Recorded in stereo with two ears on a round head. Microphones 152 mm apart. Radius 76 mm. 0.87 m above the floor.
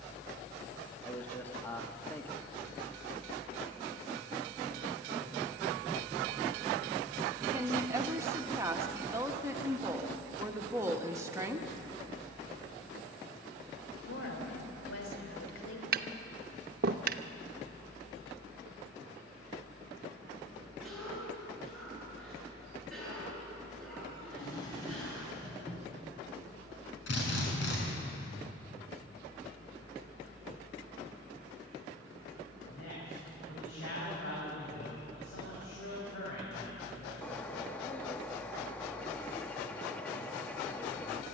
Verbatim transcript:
I was just uh, thinking. Can you ever surpass the elephant in bull or the bull in strength? Nora, listen quickly.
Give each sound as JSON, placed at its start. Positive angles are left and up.
{"t": 1.0, "sound": "a man speaking", "side_deg": 10, "distance_m": 1.4}
{"t": 7.5, "sound": "a woman speaking", "side_deg": -15, "distance_m": 1.4}
{"t": 14.1, "sound": "a woman speaking", "side_deg": 80, "distance_m": 4.0}
{"t": 15.9, "sound": "tapping", "side_deg": -55, "distance_m": 0.7}
{"t": 20.8, "sound": "a cough", "side_deg": 0, "distance_m": 9.5}
{"t": 24.2, "sound": "a drawer", "side_deg": 25, "distance_m": 4.0}
{"t": 27.1, "sound": "a drill", "side_deg": 70, "distance_m": 6.5}
{"t": 32.7, "sound": "a man speaking", "side_deg": 80, "distance_m": 6.5}
{"t": 37.2, "sound": "a bird", "side_deg": 10, "distance_m": 1.0}